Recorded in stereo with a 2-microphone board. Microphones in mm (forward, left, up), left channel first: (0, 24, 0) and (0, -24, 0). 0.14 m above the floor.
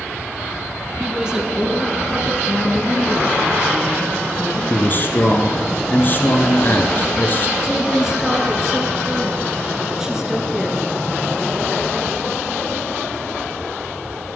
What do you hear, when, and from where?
1.0 s a woman speaking: 15° right (ahead or behind), 1.2 m
2.4 s a woman speaking: 65° right (ahead or behind), 5.5 m
4.7 s a man speaking: 40° left (ahead or behind), 1.6 m
7.6 s a woman speaking: 15° right (ahead or behind), 1.6 m